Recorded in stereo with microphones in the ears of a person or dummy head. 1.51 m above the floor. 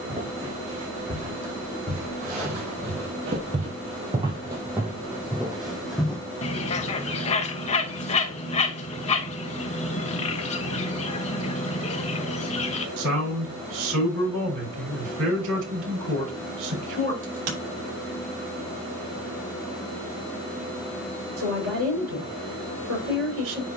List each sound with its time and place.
0.1 s footsteps: 35° right (ahead or behind), 4 m; by 6.2 s 5° left (ahead or behind), 2.5 m
6.4 s a bird: 30° left (ahead or behind), 1.0 m
13.0 s a man speaking: 75° right (ahead or behind), 5 m
17.2 s a crack: 65° right (ahead or behind), 4.5 m
21.4 s a woman speaking: 75° right (ahead or behind), 5 m